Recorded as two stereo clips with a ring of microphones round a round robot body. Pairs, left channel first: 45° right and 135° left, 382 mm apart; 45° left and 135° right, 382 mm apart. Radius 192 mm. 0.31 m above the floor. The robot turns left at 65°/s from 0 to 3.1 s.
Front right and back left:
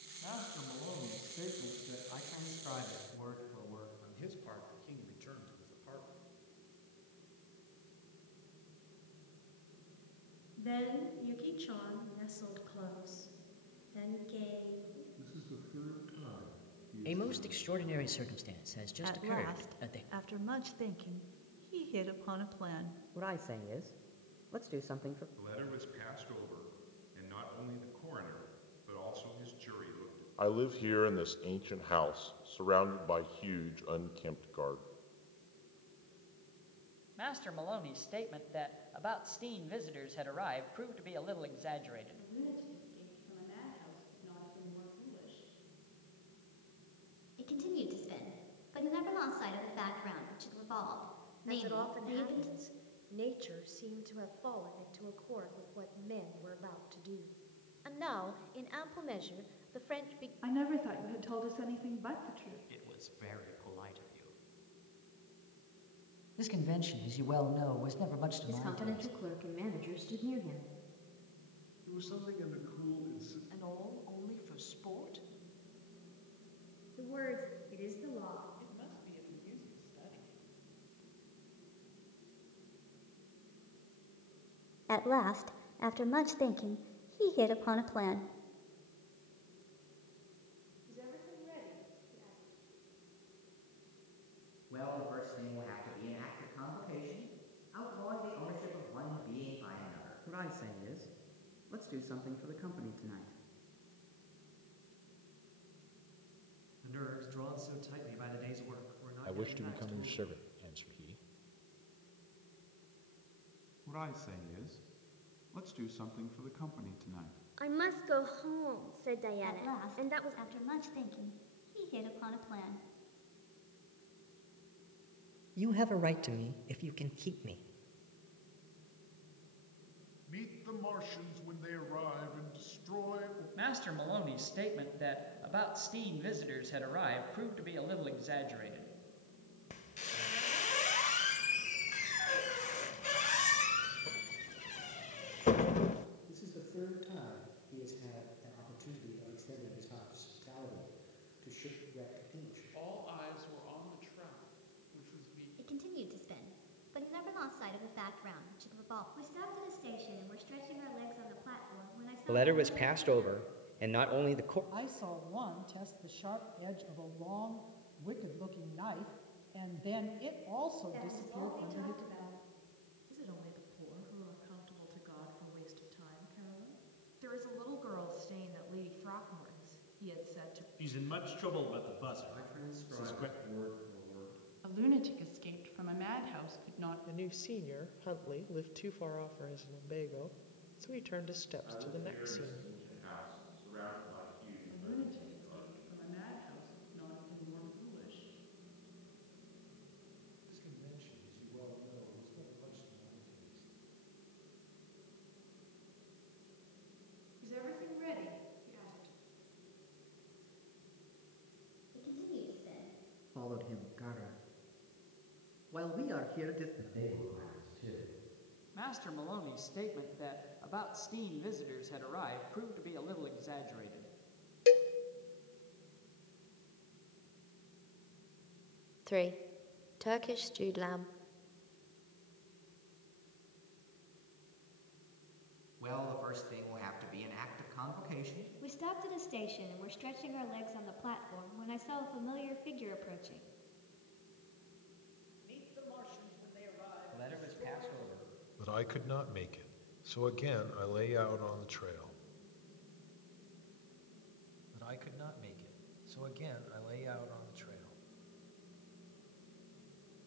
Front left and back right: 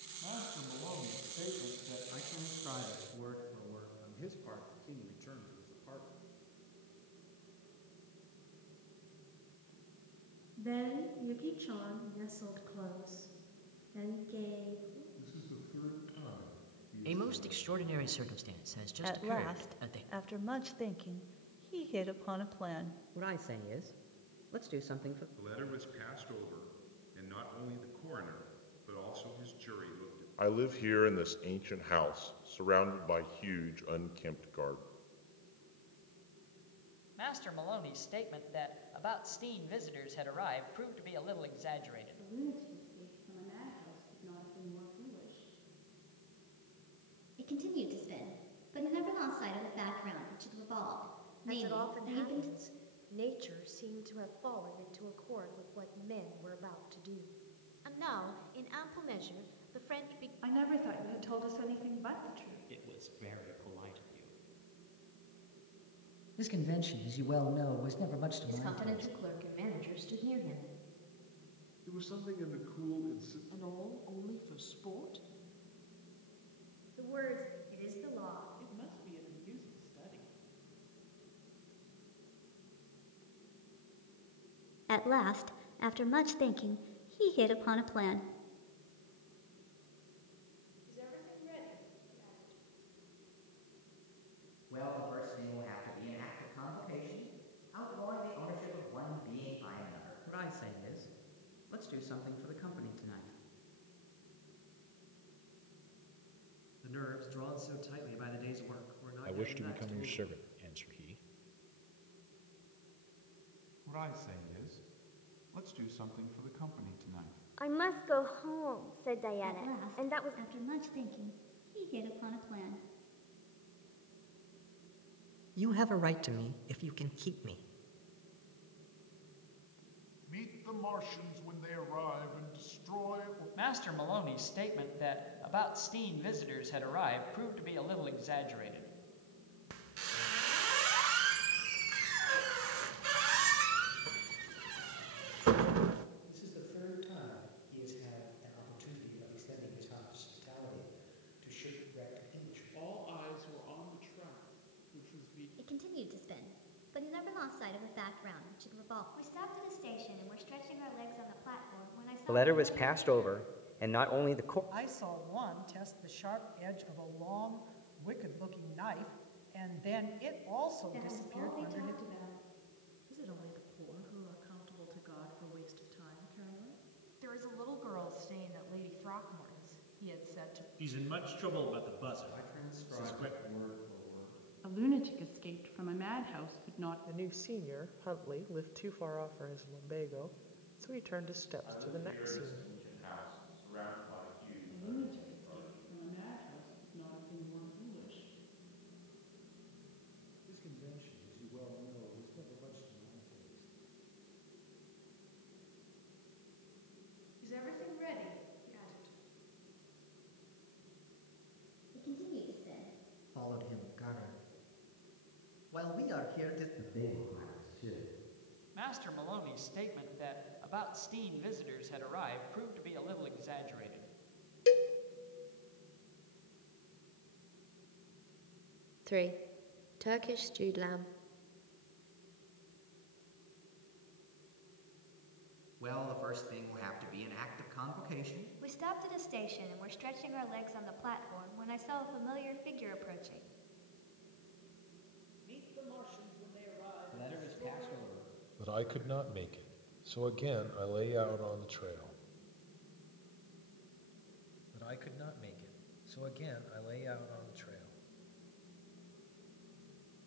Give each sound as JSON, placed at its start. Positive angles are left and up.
{"t": 0.2, "sound": "a man speaking", "azimuth_deg": -55, "distance_m": 3.5}
{"t": 2.1, "sound": "a man speaking", "azimuth_deg": -10, "distance_m": 4.0}
{"t": 4.0, "sound": "a man speaking", "azimuth_deg": -35, "distance_m": 4.5}
{"t": 10.6, "sound": "a woman speaking", "azimuth_deg": -50, "distance_m": 5.5}
{"t": 15.2, "sound": "a man speaking", "azimuth_deg": 75, "distance_m": 4.5}
{"t": 17.1, "sound": "a man speaking", "azimuth_deg": -105, "distance_m": 1.6}
{"t": 19.0, "sound": "a woman speaking", "azimuth_deg": 135, "distance_m": 1.1}
{"t": 23.1, "sound": "a man speaking", "azimuth_deg": -150, "distance_m": 0.9}
{"t": 25.4, "sound": "a man speaking", "azimuth_deg": 170, "distance_m": 4.5}
{"t": 30.4, "sound": "a man speaking", "azimuth_deg": 15, "distance_m": 0.9}
{"t": 37.2, "sound": "a man speaking", "azimuth_deg": 50, "distance_m": 2.0}
{"t": 42.2, "sound": "a woman speaking", "azimuth_deg": -50, "distance_m": 4.5}
{"t": 47.4, "sound": "a woman speaking", "azimuth_deg": -65, "distance_m": 4.5}
{"t": 51.5, "sound": "a woman speaking", "azimuth_deg": 180, "distance_m": 1.9}
{"t": 57.9, "sound": "a woman speaking", "azimuth_deg": -140, "distance_m": 1.7}
{"t": 60.4, "sound": "a woman speaking", "azimuth_deg": -140, "distance_m": 3.5}
{"t": 62.7, "sound": "a man speaking", "azimuth_deg": -65, "distance_m": 3.5}
{"t": 66.4, "sound": "a man speaking", "azimuth_deg": -15, "distance_m": 2.0}
{"t": 68.5, "sound": "a woman speaking", "azimuth_deg": -135, "distance_m": 3.5}
{"t": 71.9, "sound": "a man speaking", "azimuth_deg": -40, "distance_m": 5.5}
{"t": 73.5, "sound": "a woman speaking", "azimuth_deg": -30, "distance_m": 3.0}
{"t": 77.0, "sound": "a woman speaking", "azimuth_deg": -115, "distance_m": 5.0}
{"t": 78.6, "sound": "a woman speaking", "azimuth_deg": -45, "distance_m": 8.0}
{"t": 84.9, "sound": "a woman speaking", "azimuth_deg": 30, "distance_m": 1.0}
{"t": 90.9, "sound": "a woman speaking", "azimuth_deg": 50, "distance_m": 8.0}
{"t": 94.7, "sound": "a man speaking", "azimuth_deg": 10, "distance_m": 5.5}
{"t": 100.3, "sound": "a man speaking", "azimuth_deg": 50, "distance_m": 4.5}
{"t": 106.8, "sound": "a man speaking", "azimuth_deg": 95, "distance_m": 4.0}
{"t": 109.2, "sound": "a man speaking", "azimuth_deg": -170, "distance_m": 0.9}
{"t": 113.9, "sound": "a man speaking", "azimuth_deg": -135, "distance_m": 3.0}
{"t": 117.6, "sound": "a woman speaking", "azimuth_deg": 125, "distance_m": 0.9}
{"t": 119.4, "sound": "a woman speaking", "azimuth_deg": -65, "distance_m": 3.0}
{"t": 125.6, "sound": "a man speaking", "azimuth_deg": -170, "distance_m": 1.0}
{"t": 130.3, "sound": "a man speaking", "azimuth_deg": 10, "distance_m": 2.5}
{"t": 133.6, "sound": "a man speaking", "azimuth_deg": 75, "distance_m": 2.5}
{"t": 139.7, "sound": "a squeak", "azimuth_deg": -105, "distance_m": 0.7}
{"t": 146.3, "sound": "a man speaking", "azimuth_deg": 35, "distance_m": 8.0}
{"t": 152.7, "sound": "a woman speaking", "azimuth_deg": -25, "distance_m": 5.5}
{"t": 155.6, "sound": "a woman speaking", "azimuth_deg": 175, "distance_m": 1.3}
{"t": 159.2, "sound": "a woman speaking", "azimuth_deg": 75, "distance_m": 3.5}
{"t": 162.3, "sound": "a man speaking", "azimuth_deg": 115, "distance_m": 1.0}
{"t": 164.7, "sound": "a woman speaking", "azimuth_deg": -150, "distance_m": 2.5}
{"t": 170.9, "sound": "a woman speaking", "azimuth_deg": 115, "distance_m": 9.0}
{"t": 173.1, "sound": "a woman speaking", "azimuth_deg": 170, "distance_m": 3.5}
{"t": 177.2, "sound": "a woman speaking", "azimuth_deg": -175, "distance_m": 3.5}
{"t": 180.8, "sound": "a man speaking", "azimuth_deg": -80, "distance_m": 4.0}
{"t": 182.3, "sound": "a man speaking", "azimuth_deg": 80, "distance_m": 6.5}
{"t": 184.6, "sound": "a woman speaking", "azimuth_deg": 140, "distance_m": 3.0}
{"t": 187.1, "sound": "a woman speaking", "azimuth_deg": -60, "distance_m": 1.1}
{"t": 191.6, "sound": "a man speaking", "azimuth_deg": 75, "distance_m": 9.5}
{"t": 194.7, "sound": "a woman speaking", "azimuth_deg": -30, "distance_m": 5.0}
{"t": 200.5, "sound": "a man speaking", "azimuth_deg": 130, "distance_m": 6.5}
{"t": 207.4, "sound": "a woman speaking", "azimuth_deg": 85, "distance_m": 7.0}
{"t": 211.9, "sound": "a woman speaking", "azimuth_deg": -20, "distance_m": 6.0}
{"t": 213.3, "sound": "a man speaking", "azimuth_deg": 50, "distance_m": 4.0}
{"t": 216.8, "sound": "a man speaking", "azimuth_deg": 105, "distance_m": 7.0}
{"t": 218.8, "sound": "a man speaking", "azimuth_deg": -125, "distance_m": 3.5}
{"t": 224.7, "sound": "a cowbell", "azimuth_deg": -15, "distance_m": 1.2}
{"t": 229.1, "sound": "a woman speaking", "azimuth_deg": -135, "distance_m": 1.0}
{"t": 235.8, "sound": "a man speaking", "azimuth_deg": 175, "distance_m": 4.5}
{"t": 238.6, "sound": "a woman speaking", "azimuth_deg": -120, "distance_m": 3.0}
{"t": 245.4, "sound": "a man speaking", "azimuth_deg": -60, "distance_m": 7.0}
{"t": 247.1, "sound": "a man speaking", "azimuth_deg": 120, "distance_m": 2.5}
{"t": 248.6, "sound": "a man speaking", "azimuth_deg": -60, "distance_m": 1.3}
{"t": 254.7, "sound": "a man speaking", "azimuth_deg": 105, "distance_m": 1.7}